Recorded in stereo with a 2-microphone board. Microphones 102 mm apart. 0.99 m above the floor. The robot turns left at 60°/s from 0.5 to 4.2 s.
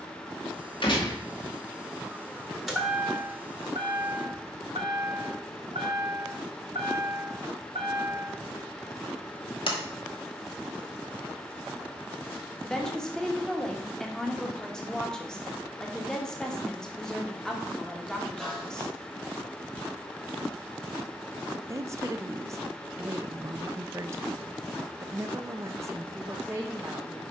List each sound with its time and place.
0.8 s a gunshot: 55° left (ahead or behind), 2 m; by 1.2 s 30° left (ahead or behind), 2 m
2.7 s a chime: straight ahead, 1.5 m; by 8.3 s 95° right, 1.5 m
9.7 s a sliding door: 55° left (ahead or behind), 1.3 m
12.6 s a woman speaking: 5° left (ahead or behind), 1.4 m
18.4 s a snare drum: 5° left (ahead or behind), 3.5 m
21.7 s a woman speaking: 30° right (ahead or behind), 0.5 m
26.1 s a woman speaking: 20° right (ahead or behind), 0.7 m